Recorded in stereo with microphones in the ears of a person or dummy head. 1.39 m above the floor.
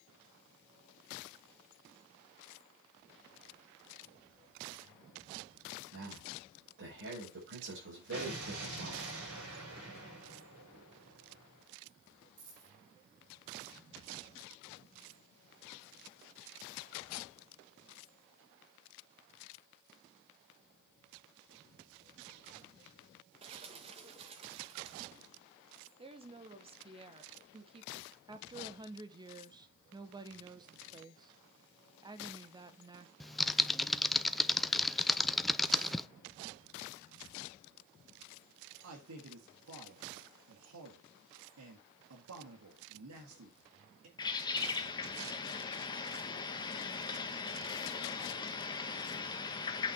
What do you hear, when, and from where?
5.9 s a man speaking: 60° right (ahead or behind), 5 m
8.1 s an explosion: 75° right (ahead or behind), 6 m
12.4 s a dropped coin: 50° right (ahead or behind), 3.5 m
17.1 s tearing paper: 85° left, 1.1 m
23.4 s a bird: 30° right (ahead or behind), 1.3 m
26.0 s a woman speaking: 25° right (ahead or behind), 1.4 m
28.3 s a woman speaking: 20° right (ahead or behind), 1.1 m
33.2 s typing on a keyboard: centre (ahead or behind), 0.6 m
38.8 s a man speaking: 80° right, 1.7 m
44.2 s a bird: 25° left (ahead or behind), 0.9 m